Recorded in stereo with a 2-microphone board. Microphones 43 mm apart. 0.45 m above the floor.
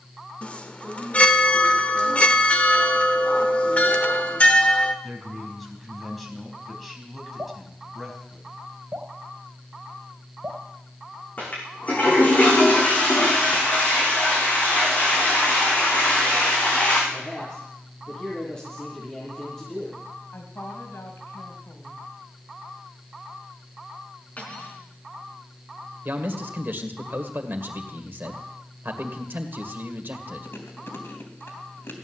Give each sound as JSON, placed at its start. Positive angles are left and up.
{"t": 0.4, "sound": "a chime", "side_deg": 30, "distance_m": 1.2}
{"t": 5.0, "sound": "a man speaking", "side_deg": 0, "distance_m": 4.0}
{"t": 7.4, "sound": "dripping", "side_deg": -65, "distance_m": 2.5}
{"t": 11.4, "sound": "a toilet flushing", "side_deg": 35, "distance_m": 5.0}
{"t": 17.1, "sound": "a man speaking", "side_deg": 15, "distance_m": 8.0}
{"t": 20.3, "sound": "a woman speaking", "side_deg": 70, "distance_m": 2.5}
{"t": 24.4, "sound": "cutlery clinking", "side_deg": 35, "distance_m": 3.0}
{"t": 26.1, "sound": "a man speaking", "side_deg": -55, "distance_m": 2.0}
{"t": 30.4, "sound": "chewing", "side_deg": 70, "distance_m": 3.0}